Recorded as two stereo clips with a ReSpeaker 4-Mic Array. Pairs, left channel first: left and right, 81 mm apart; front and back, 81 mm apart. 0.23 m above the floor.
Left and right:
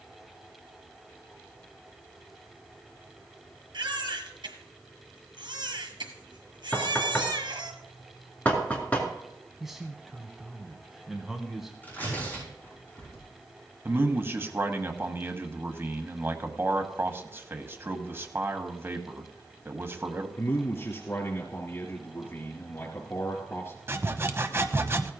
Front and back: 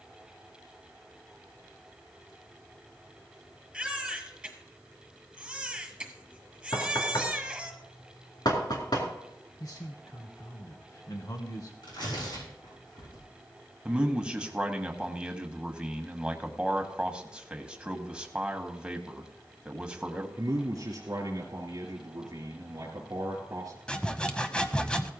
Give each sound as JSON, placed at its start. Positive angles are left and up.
{"t": 3.7, "sound": "a baby crying", "azimuth_deg": -100, "distance_m": 1.7}
{"t": 6.7, "sound": "knocking", "azimuth_deg": 20, "distance_m": 2.5}
{"t": 9.6, "sound": "a man speaking", "azimuth_deg": -5, "distance_m": 1.4}
{"t": 11.8, "sound": "tearing paper", "azimuth_deg": 25, "distance_m": 6.0}
{"t": 13.8, "sound": "a man speaking", "azimuth_deg": -115, "distance_m": 1.2}
{"t": 20.4, "sound": "a man speaking", "azimuth_deg": 145, "distance_m": 3.5}
{"t": 23.9, "sound": "sawing", "azimuth_deg": -70, "distance_m": 0.8}